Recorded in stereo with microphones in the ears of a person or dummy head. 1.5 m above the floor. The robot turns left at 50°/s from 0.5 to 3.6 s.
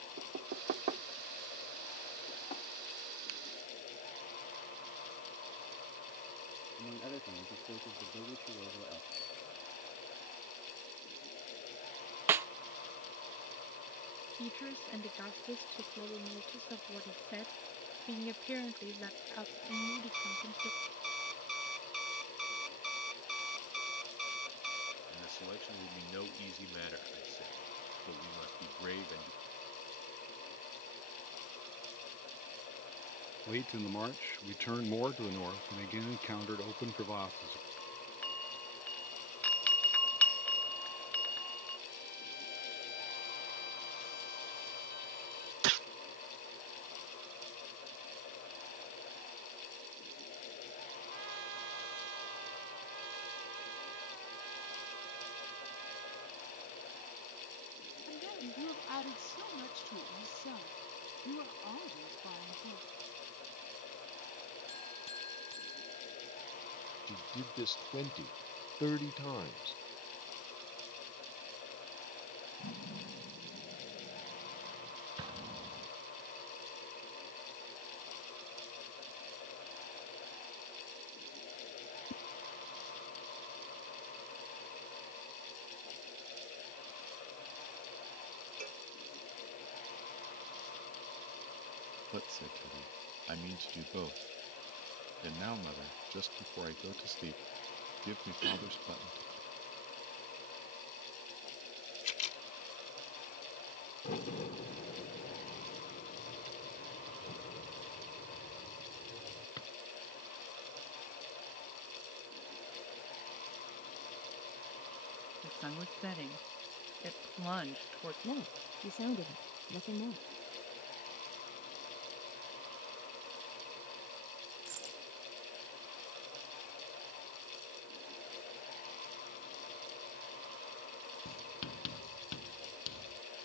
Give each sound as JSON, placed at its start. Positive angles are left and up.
{"t": 0.2, "sound": "knocking", "side_deg": -60}
{"t": 3.3, "sound": "a finger snap", "side_deg": -80}
{"t": 6.8, "sound": "a man speaking", "side_deg": 15}
{"t": 9.1, "sound": "a bicycle bell", "side_deg": 55}
{"t": 12.3, "sound": "a snare drum", "side_deg": -15}
{"t": 14.4, "sound": "a woman speaking", "side_deg": 10}
{"t": 19.7, "sound": "an alarm clock", "side_deg": -5}
{"t": 25.1, "sound": "a man speaking", "side_deg": 80}
{"t": 33.5, "sound": "a man speaking", "side_deg": 10}
{"t": 37.8, "sound": "a doorbell", "side_deg": 5}
{"t": 41.9, "sound": "a violin", "side_deg": 55}
{"t": 45.6, "sound": "a gunshot", "side_deg": -70}
{"t": 51.1, "sound": "a trumpet", "side_deg": -65}
{"t": 58.1, "sound": "a woman speaking", "side_deg": 80}
{"t": 64.7, "sound": "a buzzer", "side_deg": 35}
{"t": 67.1, "sound": "a man speaking", "side_deg": 20}
{"t": 72.6, "sound": "a door slam", "side_deg": 70}
{"t": 75.2, "sound": "an explosion", "side_deg": -30}
{"t": 82.1, "sound": "a whoosh", "side_deg": 60}
{"t": 88.6, "sound": "a cowbell", "side_deg": -45}
{"t": 92.1, "sound": "a man speaking", "side_deg": -45}
{"t": 98.4, "sound": "throat clearing", "side_deg": -55}
{"t": 102.0, "sound": "a camera shutter", "side_deg": 40}
{"t": 104.0, "sound": "a door slam", "side_deg": 45}
{"t": 109.6, "sound": "a drawer", "side_deg": 20}
{"t": 115.4, "sound": "a woman speaking", "side_deg": 5}
{"t": 118.2, "sound": "a woman speaking", "side_deg": 40}
{"t": 124.7, "sound": "a dropped coin", "side_deg": -75}
{"t": 131.2, "sound": "writing", "side_deg": 80}